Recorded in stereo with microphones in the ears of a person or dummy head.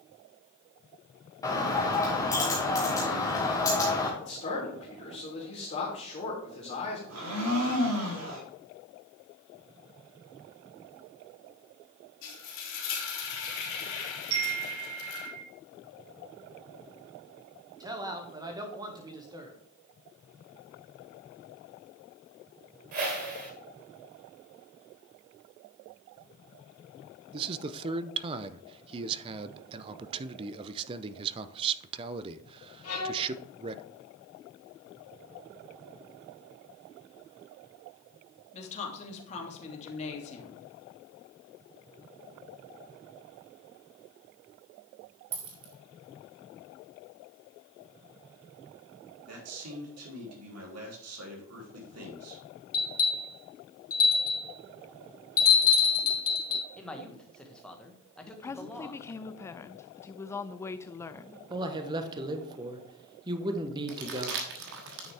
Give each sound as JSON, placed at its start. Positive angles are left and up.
{"t": 1.4, "sound": "a bird", "side_deg": 20, "distance_m": 2.0}
{"t": 4.2, "sound": "a man speaking", "side_deg": 35, "distance_m": 3.5}
{"t": 7.1, "sound": "a blender", "side_deg": -75, "distance_m": 4.0}
{"t": 12.2, "sound": "frying", "side_deg": 70, "distance_m": 3.0}
{"t": 14.3, "sound": "a chime", "side_deg": -60, "distance_m": 4.0}
{"t": 17.8, "sound": "a man speaking", "side_deg": -15, "distance_m": 1.6}
{"t": 22.9, "sound": "a whoosh", "side_deg": -40, "distance_m": 1.7}
{"t": 27.3, "sound": "a man speaking", "side_deg": -30, "distance_m": 0.5}
{"t": 32.8, "sound": "a violin", "side_deg": 85, "distance_m": 2.5}
{"t": 38.5, "sound": "a woman speaking", "side_deg": 35, "distance_m": 2.0}
{"t": 45.3, "sound": "a dropped coin", "side_deg": -25, "distance_m": 0.9}
{"t": 49.3, "sound": "a man speaking", "side_deg": -85, "distance_m": 3.0}
{"t": 52.7, "sound": "a bell", "side_deg": 45, "distance_m": 2.5}
{"t": 56.8, "sound": "a man speaking", "side_deg": 5, "distance_m": 1.5}
{"t": 58.3, "sound": "a woman speaking", "side_deg": 15, "distance_m": 0.5}
{"t": 61.5, "sound": "a man speaking", "side_deg": -25, "distance_m": 1.1}
{"t": 63.9, "sound": "crumpling", "side_deg": -55, "distance_m": 1.2}